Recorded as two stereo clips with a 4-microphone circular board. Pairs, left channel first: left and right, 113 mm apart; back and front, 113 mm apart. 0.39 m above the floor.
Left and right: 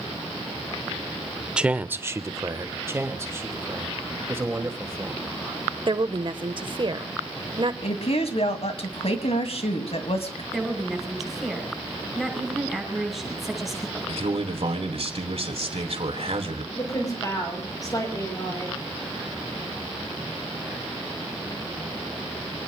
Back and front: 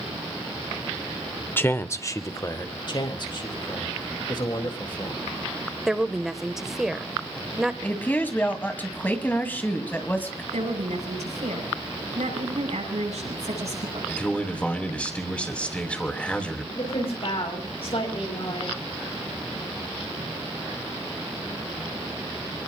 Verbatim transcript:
Chance, she declared. Chance, she declared, is a wonderful thing. There will be nothing to fear. Not it appears we all ought to quake in our shoes at what's... There will be nothing to fear. Not even admiration, such as people. You can only divine and distinguish that stakes were a hazard. The prince bowed, slightly annoyed.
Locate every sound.
1.6 s a man speaking: 155° right, 0.9 m; by 2.8 s 135° right, 1.4 m
2.9 s a man speaking: 150° right, 1.9 m
5.9 s a woman speaking: 85° right, 1.1 m
7.8 s a woman speaking: 105° left, 2.5 m
10.5 s a woman speaking: straight ahead, 7 m
14.1 s a man speaking: 100° right, 3 m
16.7 s a woman speaking: 150° left, 9 m